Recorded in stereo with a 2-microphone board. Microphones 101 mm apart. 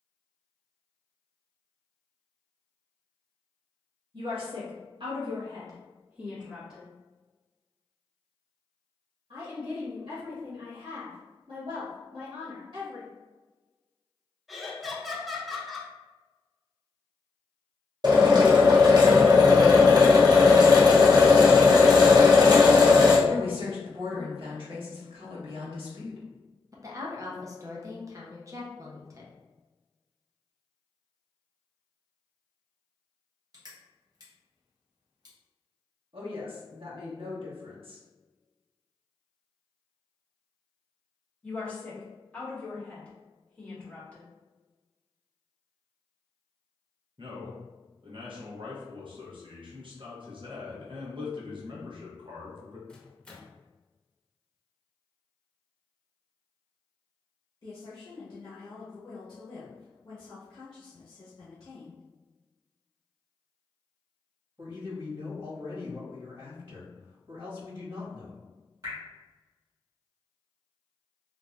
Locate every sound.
4.1 s a woman speaking: 60° right (ahead or behind), 1.4 m; by 6.8 s 5° right (ahead or behind), 1.4 m
9.3 s a woman speaking: 50° right (ahead or behind), 1.5 m
14.5 s laughter: centre (ahead or behind), 0.7 m
18.0 s a drill: 45° right (ahead or behind), 0.7 m
23.3 s a woman speaking: 60° right (ahead or behind), 1.2 m
26.7 s a woman speaking: 35° right (ahead or behind), 0.6 m
33.5 s crushing: 40° right (ahead or behind), 0.9 m
36.1 s a woman speaking: 65° right (ahead or behind), 0.9 m
41.4 s a woman speaking: 15° left (ahead or behind), 1.4 m
47.2 s a man speaking: 55° right (ahead or behind), 0.7 m
52.9 s a microwave: 10° left (ahead or behind), 0.6 m
57.6 s a woman speaking: 40° left (ahead or behind), 0.9 m
64.6 s a man speaking: 50° right (ahead or behind), 1.5 m
68.8 s dripping: 35° right (ahead or behind), 1.7 m